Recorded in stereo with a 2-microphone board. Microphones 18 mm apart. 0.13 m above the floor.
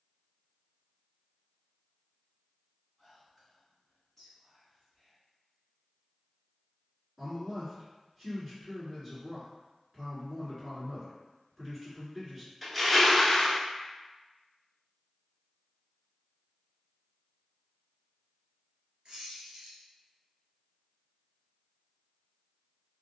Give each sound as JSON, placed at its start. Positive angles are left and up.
{"t": 3.0, "sound": "whispering", "side_deg": 25, "distance_m": 1.7}
{"t": 7.2, "sound": "a man speaking", "side_deg": 0, "distance_m": 1.8}
{"t": 12.6, "sound": "crushing", "side_deg": 5, "distance_m": 0.8}
{"t": 19.1, "sound": "a squeak", "side_deg": -50, "distance_m": 1.4}